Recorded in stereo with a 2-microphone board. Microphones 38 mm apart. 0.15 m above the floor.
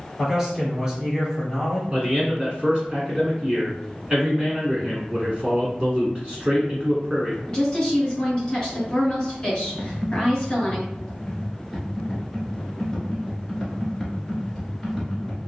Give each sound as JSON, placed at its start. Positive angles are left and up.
{"t": 0.2, "sound": "a man speaking", "side_deg": -15, "distance_m": 2.0}
{"t": 1.9, "sound": "a man speaking", "side_deg": -25, "distance_m": 1.5}
{"t": 7.5, "sound": "a woman speaking", "side_deg": 20, "distance_m": 1.9}
{"t": 9.8, "sound": "typing on a keyboard", "side_deg": 5, "distance_m": 1.3}